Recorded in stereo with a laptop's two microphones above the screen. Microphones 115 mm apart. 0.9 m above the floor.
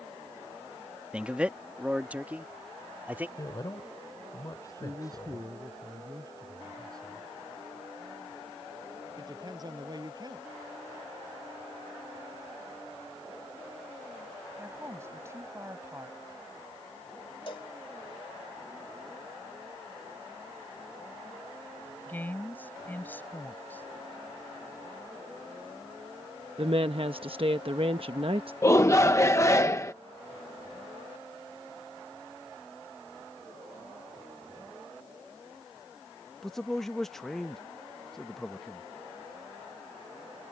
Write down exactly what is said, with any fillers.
Think of it, roared Turkey. I think... Oh, I don't... What's this? It depends on the way you count. Their homes are too far apart. Games and sports. The man has to stay at the ranch at night. But suppose you was trained, said the publican.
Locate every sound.
1.1 s a man speaking: 10° right (ahead or behind); by 3.3 s 15° right (ahead or behind)
3.4 s a man speaking: 30° left (ahead or behind)
4.7 s a man speaking: 35° right (ahead or behind)
9.2 s a woman speaking: 35° right (ahead or behind)
14.6 s a woman speaking: 25° right (ahead or behind)
17.5 s a cowbell: 50° left (ahead or behind)
22.1 s a woman speaking: 15° left (ahead or behind)
26.6 s a woman speaking: 50° right (ahead or behind)
28.6 s a shout: 25° left (ahead or behind)
36.4 s a man speaking: 5° left (ahead or behind)